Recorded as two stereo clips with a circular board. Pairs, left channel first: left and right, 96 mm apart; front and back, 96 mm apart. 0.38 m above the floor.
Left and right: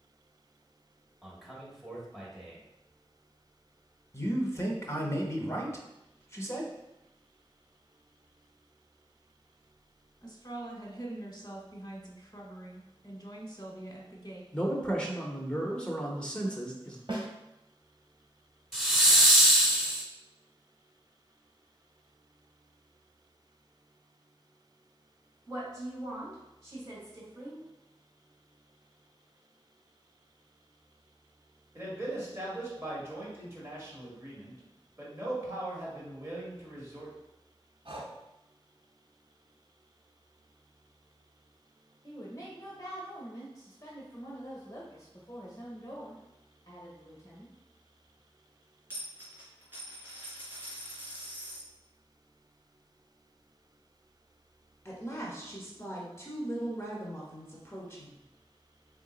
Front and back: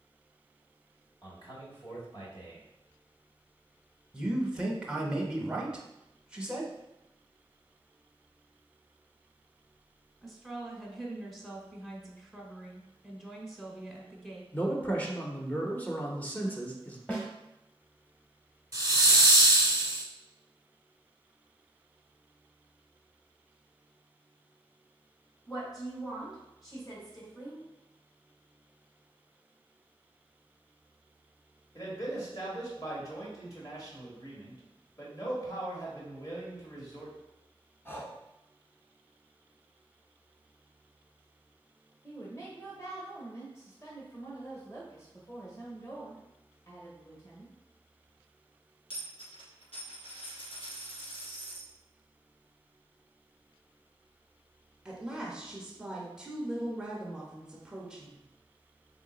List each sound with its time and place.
1.2 s a man speaking: straight ahead, 1.8 m
4.1 s a man speaking: 110° left, 0.8 m
10.2 s a woman speaking: 90° left, 1.1 m
14.5 s a man speaking: 35° left, 0.8 m
17.1 s a snare drum: 70° right, 1.5 m
18.7 s a hiss: 175° right, 1.2 m
25.5 s a woman speaking: 40° right, 2.5 m
31.8 s a man speaking: 35° right, 1.6 m
37.9 s breathing: 65° right, 0.8 m
42.0 s a woman speaking: 50° left, 1.2 m
48.9 s a dropped coin: 20° right, 1.9 m
54.9 s a woman speaking: 105° left, 1.2 m